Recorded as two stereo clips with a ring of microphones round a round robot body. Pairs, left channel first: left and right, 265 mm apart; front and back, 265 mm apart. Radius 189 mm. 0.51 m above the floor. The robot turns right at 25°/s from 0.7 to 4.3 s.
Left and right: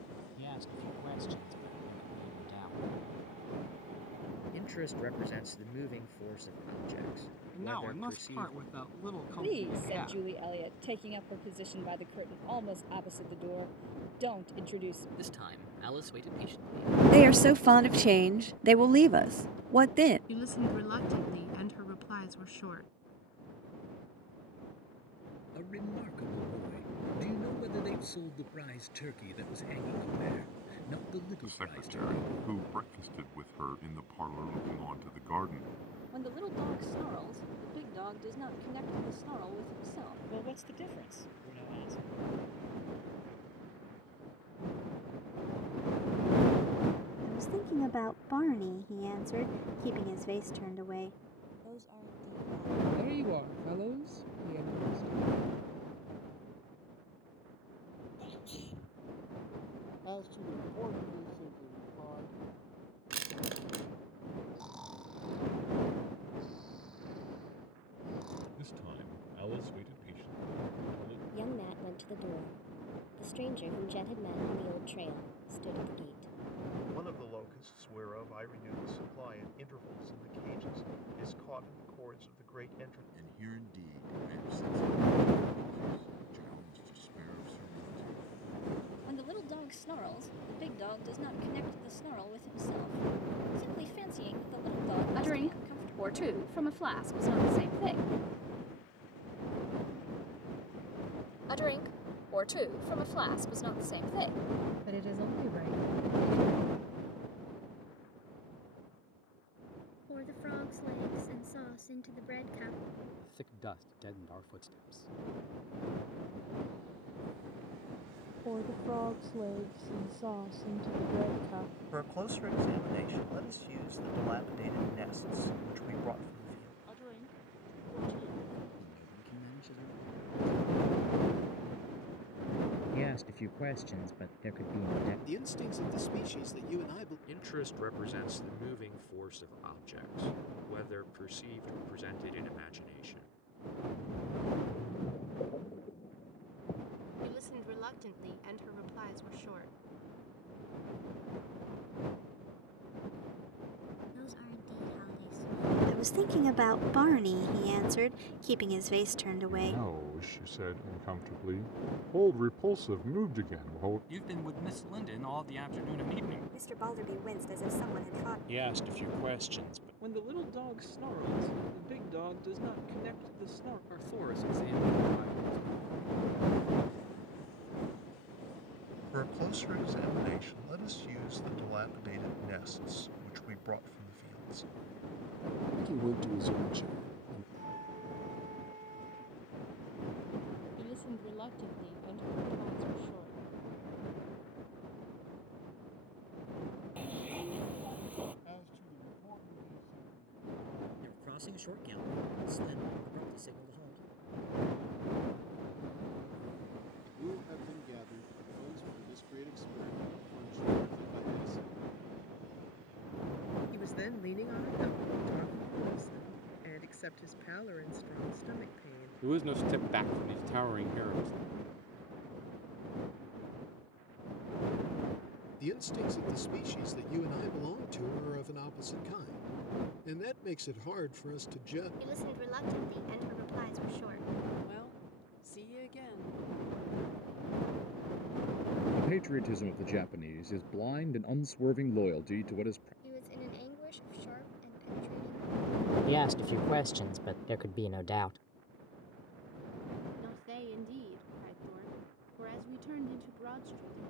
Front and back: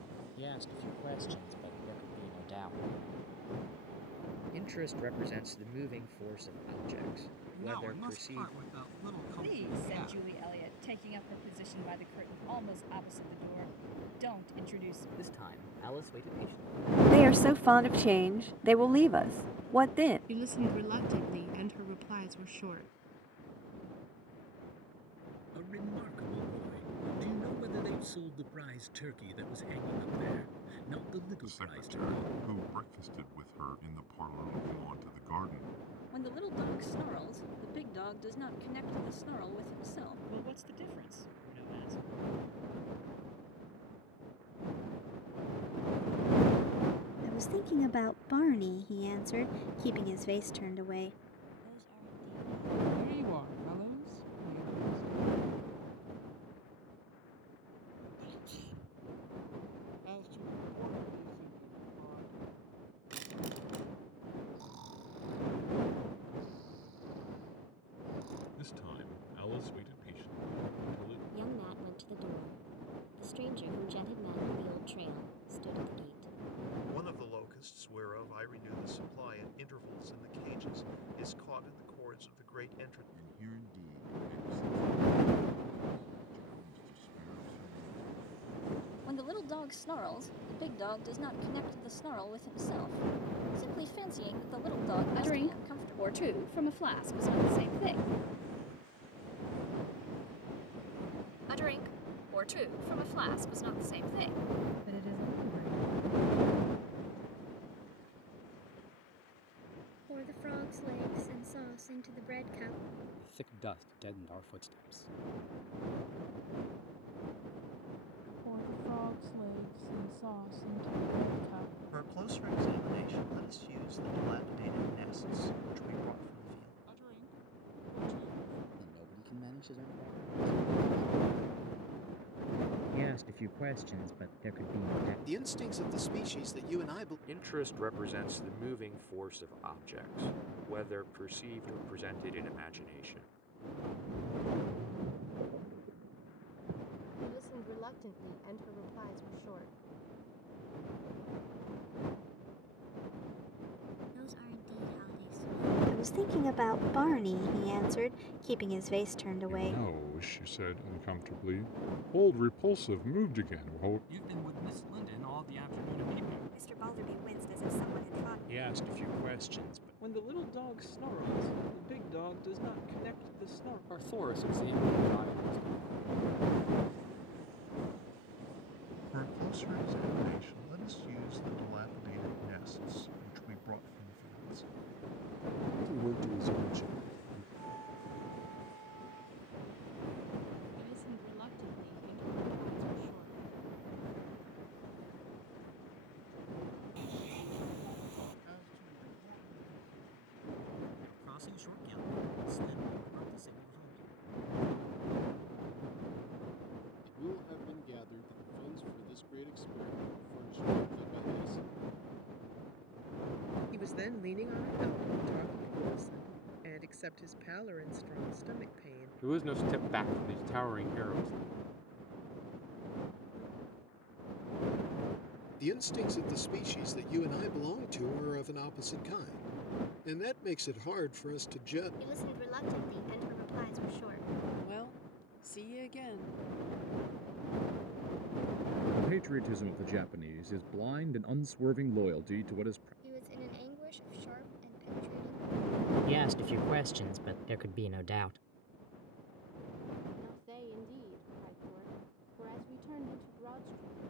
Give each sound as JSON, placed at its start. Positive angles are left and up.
{"t": 0.4, "sound": "a man speaking", "azimuth_deg": 45}
{"t": 4.5, "sound": "a man speaking", "azimuth_deg": 130}
{"t": 7.5, "sound": "a man speaking", "azimuth_deg": 175}
{"t": 9.4, "sound": "a woman speaking", "azimuth_deg": -160}
{"t": 15.2, "sound": "a man speaking", "azimuth_deg": -80}
{"t": 17.1, "sound": "a woman speaking", "azimuth_deg": -100}
{"t": 20.3, "sound": "a woman speaking", "azimuth_deg": 120}
{"t": 25.5, "sound": "a man speaking", "azimuth_deg": 140}
{"t": 31.4, "sound": "a man speaking", "azimuth_deg": -175}
{"t": 36.1, "sound": "a woman speaking", "azimuth_deg": -25}
{"t": 40.3, "sound": "a man speaking", "azimuth_deg": 150}
{"t": 47.2, "sound": "a woman speaking", "azimuth_deg": 15}
{"t": 51.6, "sound": "a woman speaking", "azimuth_deg": -165}
{"t": 53.0, "sound": "a woman speaking", "azimuth_deg": -140}
{"t": 58.2, "sound": "a sneeze", "azimuth_deg": 155}
{"t": 60.0, "sound": "a man speaking", "azimuth_deg": 165}
{"t": 63.1, "sound": "crushing", "azimuth_deg": -125}
{"t": 64.5, "sound": "snoring", "azimuth_deg": -175}
{"t": 68.6, "sound": "a man speaking", "azimuth_deg": -30}
{"t": 71.3, "sound": "a woman speaking", "azimuth_deg": 150}
{"t": 76.9, "sound": "a man speaking", "azimuth_deg": 5}
{"t": 83.1, "sound": "a man speaking", "azimuth_deg": -125}
{"t": 89.1, "sound": "a woman speaking", "azimuth_deg": 60}
{"t": 95.2, "sound": "a woman speaking", "azimuth_deg": -5}
{"t": 101.5, "sound": "a woman speaking", "azimuth_deg": 165}
{"t": 104.9, "sound": "a woman speaking", "azimuth_deg": -130}
{"t": 110.1, "sound": "a woman speaking", "azimuth_deg": 130}
{"t": 113.2, "sound": "a man speaking", "azimuth_deg": 40}
{"t": 118.5, "sound": "a woman speaking", "azimuth_deg": -165}
{"t": 121.9, "sound": "a man speaking", "azimuth_deg": -170}
{"t": 126.9, "sound": "a woman speaking", "azimuth_deg": 175}
{"t": 128.8, "sound": "a man speaking", "azimuth_deg": 110}
{"t": 132.9, "sound": "a man speaking", "azimuth_deg": 140}
{"t": 135.3, "sound": "a man speaking", "azimuth_deg": 90}
{"t": 137.3, "sound": "a man speaking", "azimuth_deg": 100}
{"t": 143.9, "sound": "a splash", "azimuth_deg": 150}
{"t": 147.2, "sound": "a woman speaking", "azimuth_deg": -75}
{"t": 154.1, "sound": "a woman speaking", "azimuth_deg": 135}
{"t": 155.9, "sound": "a woman speaking", "azimuth_deg": -90}
{"t": 159.5, "sound": "a man speaking", "azimuth_deg": -20}
{"t": 164.1, "sound": "a man speaking", "azimuth_deg": 180}
{"t": 166.5, "sound": "a woman speaking", "azimuth_deg": -170}
{"t": 168.5, "sound": "a man speaking", "azimuth_deg": -145}
{"t": 170.0, "sound": "a woman speaking", "azimuth_deg": -45}
{"t": 173.9, "sound": "a man speaking", "azimuth_deg": 65}
{"t": 179.1, "sound": "a man speaking", "azimuth_deg": -130}
{"t": 185.8, "sound": "a man speaking", "azimuth_deg": -125}
{"t": 187.5, "sound": "a flute", "azimuth_deg": -150}
{"t": 190.8, "sound": "a woman speaking", "azimuth_deg": 160}
{"t": 197.0, "sound": "a zipper", "azimuth_deg": -175}
{"t": 198.4, "sound": "a man speaking", "azimuth_deg": 150}
{"t": 201.0, "sound": "a man speaking", "azimuth_deg": -145}
{"t": 207.1, "sound": "a man speaking", "azimuth_deg": -35}
{"t": 213.7, "sound": "a woman speaking", "azimuth_deg": 130}
{"t": 219.2, "sound": "a man speaking", "azimuth_deg": -85}
{"t": 225.6, "sound": "a man speaking", "azimuth_deg": 40}
{"t": 232.0, "sound": "a woman speaking", "azimuth_deg": -45}
{"t": 234.6, "sound": "a woman speaking", "azimuth_deg": 50}
{"t": 239.0, "sound": "a man speaking", "azimuth_deg": 145}
{"t": 243.0, "sound": "a woman speaking", "azimuth_deg": 135}
{"t": 246.1, "sound": "a man speaking", "azimuth_deg": 160}
{"t": 250.2, "sound": "a woman speaking", "azimuth_deg": -110}